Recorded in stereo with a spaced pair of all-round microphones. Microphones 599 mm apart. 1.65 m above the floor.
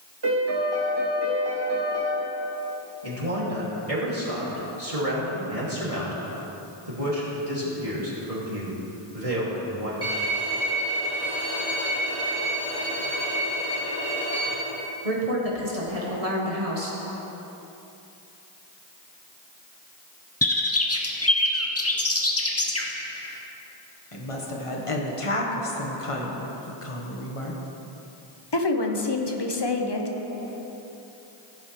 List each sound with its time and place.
0.2 s a piano: 45° right (ahead or behind), 1.7 m
3.0 s a man speaking: 75° right (ahead or behind), 2.5 m
10.0 s a violin: 45° right (ahead or behind), 3 m
15.1 s a woman speaking: 85° right, 1.5 m
20.4 s a bird: 25° left (ahead or behind), 0.9 m
24.1 s a woman speaking: 65° left (ahead or behind), 1.5 m
28.5 s a woman speaking: 45° left (ahead or behind), 1.1 m